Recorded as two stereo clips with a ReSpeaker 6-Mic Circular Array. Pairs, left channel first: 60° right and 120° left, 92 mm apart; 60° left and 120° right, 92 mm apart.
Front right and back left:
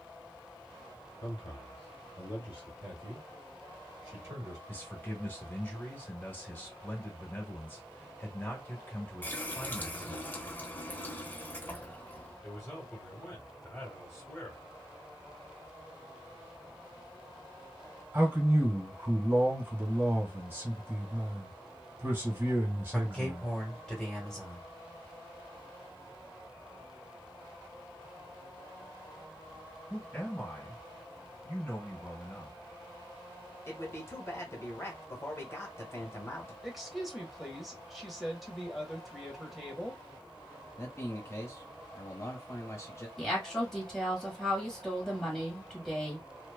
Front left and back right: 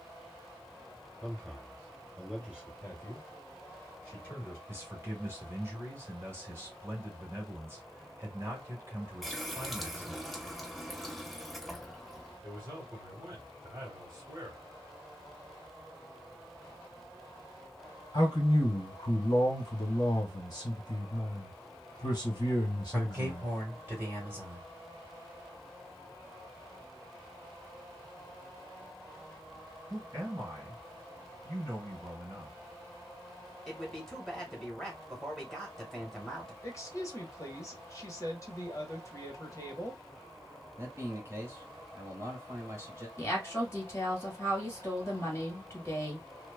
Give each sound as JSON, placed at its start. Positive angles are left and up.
{"t": 1.2, "sound": "a man speaking", "azimuth_deg": -30, "distance_m": 1.2}
{"t": 2.8, "sound": "a man speaking", "azimuth_deg": 125, "distance_m": 1.1}
{"t": 4.7, "sound": "a man speaking", "azimuth_deg": -100, "distance_m": 1.3}
{"t": 9.2, "sound": "a running tap", "azimuth_deg": -30, "distance_m": 0.7}
{"t": 12.4, "sound": "a man speaking", "azimuth_deg": -140, "distance_m": 1.6}
{"t": 18.1, "sound": "a man speaking", "azimuth_deg": 60, "distance_m": 1.4}
{"t": 22.9, "sound": "a man speaking", "azimuth_deg": -135, "distance_m": 1.6}
{"t": 29.9, "sound": "a man speaking", "azimuth_deg": -120, "distance_m": 1.8}
{"t": 33.6, "sound": "a man speaking", "azimuth_deg": -25, "distance_m": 1.4}
{"t": 36.6, "sound": "a woman speaking", "azimuth_deg": 30, "distance_m": 1.1}
{"t": 40.8, "sound": "a man speaking", "azimuth_deg": -90, "distance_m": 1.3}
{"t": 43.2, "sound": "a woman speaking", "azimuth_deg": 25, "distance_m": 1.4}